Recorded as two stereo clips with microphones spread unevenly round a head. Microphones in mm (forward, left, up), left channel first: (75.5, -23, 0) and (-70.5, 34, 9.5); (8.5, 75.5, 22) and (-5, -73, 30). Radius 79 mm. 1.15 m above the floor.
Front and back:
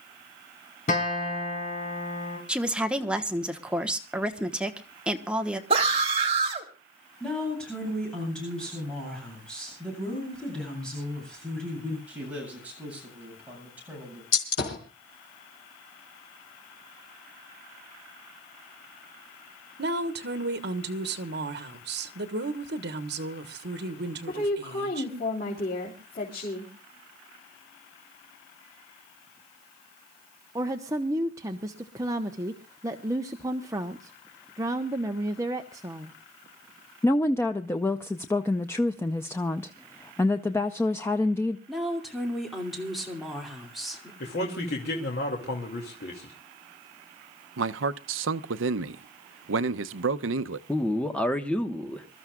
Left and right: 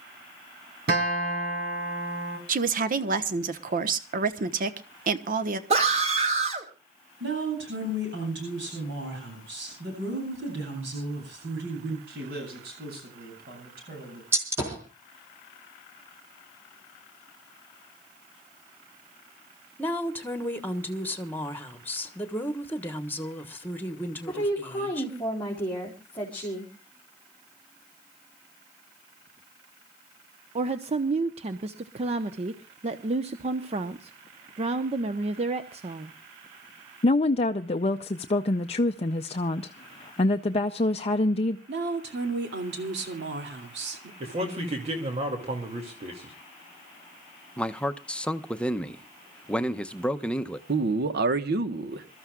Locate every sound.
0.9 s a guitar: 65° right, 4.5 m
2.5 s a woman speaking: 115° right, 1.1 m
5.7 s a scream: 145° right, 3 m
7.2 s a woman speaking: 105° right, 8.5 m
12.1 s a man speaking: 120° right, 7.5 m
14.3 s a gunshot: 20° right, 4 m
19.8 s a woman speaking: 160° left, 1.2 m
24.3 s a woman speaking: 5° left, 3.5 m
30.6 s a woman speaking: 130° right, 0.8 m
37.0 s a woman speaking: 50° left, 0.5 m
41.7 s a woman speaking: 115° right, 2.5 m
44.2 s a man speaking: 45° right, 2.5 m
47.6 s a man speaking: 165° left, 0.6 m
50.7 s a man speaking: 105° right, 1.2 m